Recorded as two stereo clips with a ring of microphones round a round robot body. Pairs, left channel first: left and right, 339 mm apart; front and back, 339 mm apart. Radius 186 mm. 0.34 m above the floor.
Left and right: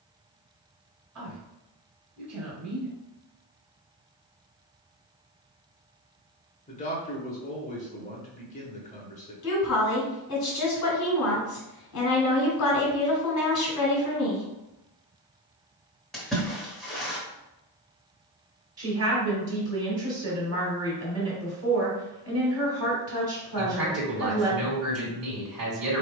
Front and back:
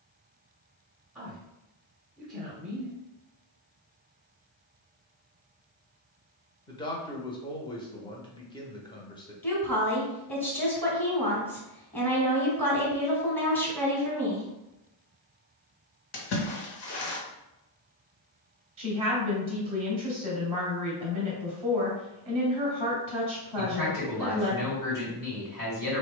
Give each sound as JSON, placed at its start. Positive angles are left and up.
{"t": 1.1, "sound": "a woman speaking", "azimuth_deg": -90, "distance_m": 1.6}
{"t": 6.7, "sound": "a man speaking", "azimuth_deg": 55, "distance_m": 0.9}
{"t": 9.4, "sound": "a woman speaking", "azimuth_deg": 80, "distance_m": 1.8}
{"t": 16.1, "sound": "a splash", "azimuth_deg": 0, "distance_m": 1.0}
{"t": 18.8, "sound": "a woman speaking", "azimuth_deg": -110, "distance_m": 1.8}
{"t": 23.6, "sound": "a man speaking", "azimuth_deg": -55, "distance_m": 1.4}